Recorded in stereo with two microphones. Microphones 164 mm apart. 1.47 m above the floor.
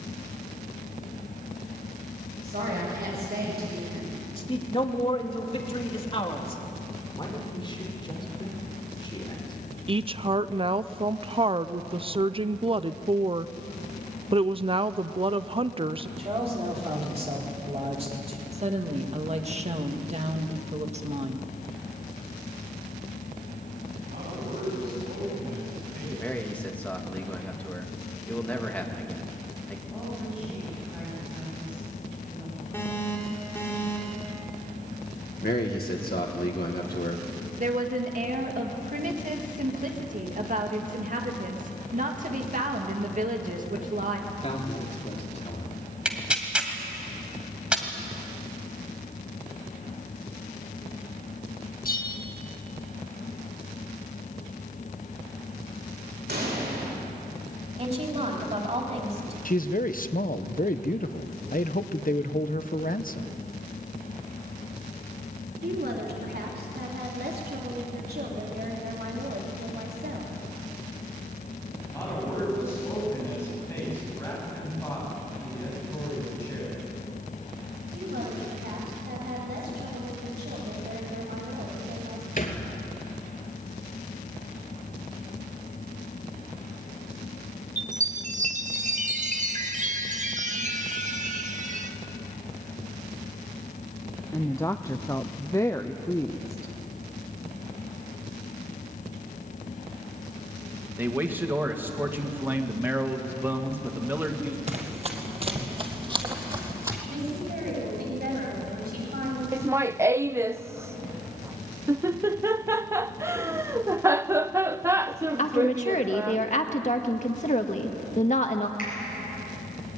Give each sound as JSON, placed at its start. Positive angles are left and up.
{"t": 2.4, "sound": "a woman speaking", "side_deg": -70, "distance_m": 6.0}
{"t": 4.4, "sound": "a man speaking", "side_deg": 35, "distance_m": 3.0}
{"t": 7.2, "sound": "a man speaking", "side_deg": 30, "distance_m": 5.0}
{"t": 9.9, "sound": "a woman speaking", "side_deg": -35, "distance_m": 0.5}
{"t": 16.2, "sound": "a man speaking", "side_deg": -35, "distance_m": 4.5}
{"t": 18.5, "sound": "a woman speaking", "side_deg": -40, "distance_m": 1.7}
{"t": 24.1, "sound": "a man speaking", "side_deg": -70, "distance_m": 9.0}
{"t": 26.2, "sound": "a man speaking", "side_deg": 10, "distance_m": 2.5}
{"t": 29.9, "sound": "a woman speaking", "side_deg": -5, "distance_m": 8.0}
{"t": 32.7, "sound": "an alarm", "side_deg": 15, "distance_m": 4.0}
{"t": 35.4, "sound": "a man speaking", "side_deg": 70, "distance_m": 1.7}
{"t": 37.6, "sound": "a woman speaking", "side_deg": -50, "distance_m": 2.5}
{"t": 44.3, "sound": "a man speaking", "side_deg": 40, "distance_m": 3.0}
{"t": 46.0, "sound": "tearing paper", "side_deg": -5, "distance_m": 2.5}
{"t": 51.9, "sound": "a bell", "side_deg": 60, "distance_m": 1.4}
{"t": 56.3, "sound": "a pop", "side_deg": -80, "distance_m": 7.0}
{"t": 57.8, "sound": "a woman speaking", "side_deg": -40, "distance_m": 4.0}
{"t": 59.5, "sound": "a man speaking", "side_deg": 55, "distance_m": 0.9}
{"t": 65.6, "sound": "a woman speaking", "side_deg": -75, "distance_m": 3.0}
{"t": 71.9, "sound": "a man speaking", "side_deg": 15, "distance_m": 10.0}
{"t": 77.9, "sound": "a woman speaking", "side_deg": -80, "distance_m": 9.5}
{"t": 82.4, "sound": "a thud", "side_deg": 55, "distance_m": 3.0}
{"t": 87.8, "sound": "a chime", "side_deg": -50, "distance_m": 1.3}
{"t": 94.3, "sound": "a woman speaking", "side_deg": 20, "distance_m": 0.6}
{"t": 101.0, "sound": "a man speaking", "side_deg": -10, "distance_m": 2.0}
{"t": 104.7, "sound": "running footsteps", "side_deg": -45, "distance_m": 3.0}
{"t": 107.1, "sound": "a woman speaking", "side_deg": -70, "distance_m": 8.0}
{"t": 109.5, "sound": "laughter", "side_deg": -15, "distance_m": 0.5}
{"t": 115.4, "sound": "a woman speaking", "side_deg": 45, "distance_m": 1.6}
{"t": 118.8, "sound": "a finger snap", "side_deg": 55, "distance_m": 8.5}